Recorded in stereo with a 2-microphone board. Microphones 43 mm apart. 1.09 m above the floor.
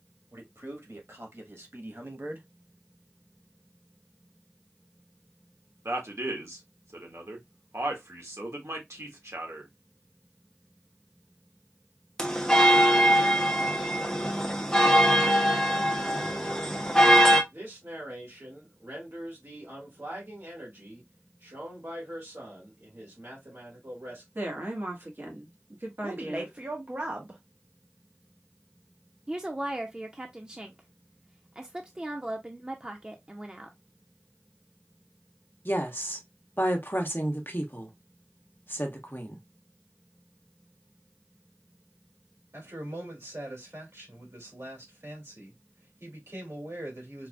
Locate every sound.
0.3 s a man speaking: 80° right, 1.7 m; by 2.5 s 40° right (ahead or behind), 0.8 m
5.8 s a man speaking: 80° right, 1.3 m
12.2 s a bell: 10° left (ahead or behind), 0.9 m
17.5 s a man speaking: 65° right (ahead or behind), 1.8 m
24.4 s a woman speaking: 55° right (ahead or behind), 1.5 m
26.0 s a woman speaking: 35° right (ahead or behind), 0.7 m
29.3 s a woman speaking: 20° right (ahead or behind), 0.6 m
35.6 s a woman speaking: 50° left (ahead or behind), 0.9 m
42.5 s a man speaking: 75° right (ahead or behind), 2.5 m